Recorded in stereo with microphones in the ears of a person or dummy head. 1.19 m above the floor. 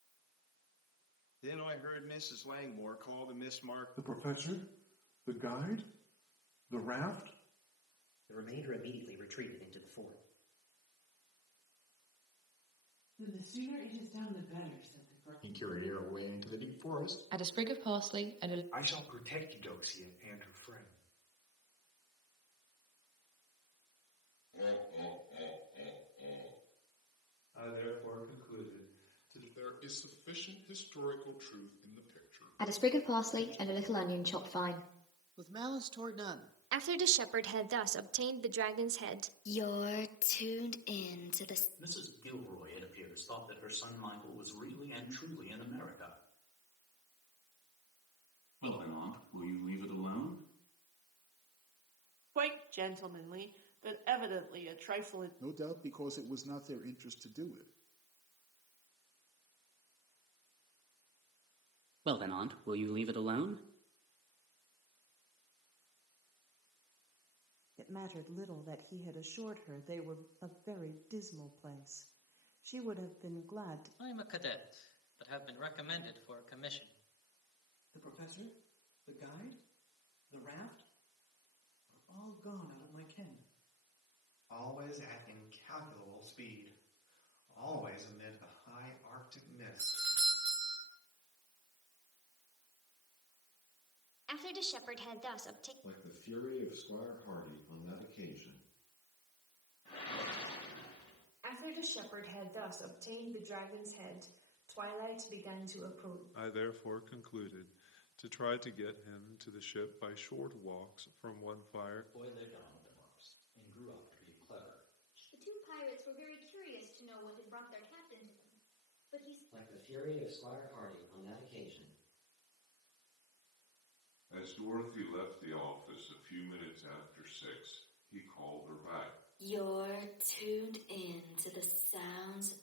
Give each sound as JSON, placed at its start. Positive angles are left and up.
{"t": 1.4, "sound": "a man speaking", "side_deg": 85, "distance_m": 1.0}
{"t": 4.0, "sound": "a man speaking", "side_deg": 15, "distance_m": 1.1}
{"t": 8.3, "sound": "a man speaking", "side_deg": 60, "distance_m": 3.5}
{"t": 13.2, "sound": "a woman speaking", "side_deg": 25, "distance_m": 6.5}
{"t": 15.4, "sound": "a man speaking", "side_deg": 30, "distance_m": 3.0}
{"t": 17.3, "sound": "a woman speaking", "side_deg": -30, "distance_m": 0.9}
{"t": 18.7, "sound": "a man speaking", "side_deg": 15, "distance_m": 3.0}
{"t": 24.5, "sound": "laughter", "side_deg": 85, "distance_m": 5.5}
{"t": 27.5, "sound": "a man speaking", "side_deg": 85, "distance_m": 4.5}
{"t": 29.6, "sound": "a man speaking", "side_deg": 75, "distance_m": 4.0}
{"t": 32.6, "sound": "a woman speaking", "side_deg": 20, "distance_m": 0.9}
{"t": 35.4, "sound": "a man speaking", "side_deg": -20, "distance_m": 0.6}
{"t": 36.7, "sound": "a woman speaking", "side_deg": -60, "distance_m": 0.7}
{"t": 39.5, "sound": "a woman speaking", "side_deg": 45, "distance_m": 0.9}
{"t": 41.8, "sound": "a man speaking", "side_deg": 15, "distance_m": 3.5}
{"t": 48.6, "sound": "a man speaking", "side_deg": 85, "distance_m": 6.0}
{"t": 52.4, "sound": "a woman speaking", "side_deg": -40, "distance_m": 0.8}
{"t": 55.4, "sound": "a man speaking", "side_deg": -15, "distance_m": 0.6}
{"t": 62.0, "sound": "a man speaking", "side_deg": -25, "distance_m": 0.5}
{"t": 67.8, "sound": "a woman speaking", "side_deg": -15, "distance_m": 0.7}
{"t": 74.0, "sound": "a man speaking", "side_deg": 70, "distance_m": 1.2}
{"t": 77.9, "sound": "a man speaking", "side_deg": 60, "distance_m": 4.5}
{"t": 84.5, "sound": "a man speaking", "side_deg": 40, "distance_m": 6.5}
{"t": 89.8, "sound": "a doorbell", "side_deg": -5, "distance_m": 3.5}
{"t": 94.3, "sound": "a woman speaking", "side_deg": 5, "distance_m": 1.4}
{"t": 95.8, "sound": "a man speaking", "side_deg": 80, "distance_m": 4.0}
{"t": 99.8, "sound": "a whoosh", "side_deg": 25, "distance_m": 3.0}
{"t": 101.4, "sound": "a woman speaking", "side_deg": -15, "distance_m": 4.0}
{"t": 106.3, "sound": "a man speaking", "side_deg": 60, "distance_m": 0.6}
{"t": 112.1, "sound": "a man speaking", "side_deg": 35, "distance_m": 2.5}
{"t": 115.3, "sound": "a woman speaking", "side_deg": 80, "distance_m": 4.0}
{"t": 119.5, "sound": "a man speaking", "side_deg": 0, "distance_m": 8.0}
{"t": 124.3, "sound": "a man speaking", "side_deg": 65, "distance_m": 6.5}
{"t": 129.4, "sound": "a woman speaking", "side_deg": 30, "distance_m": 3.0}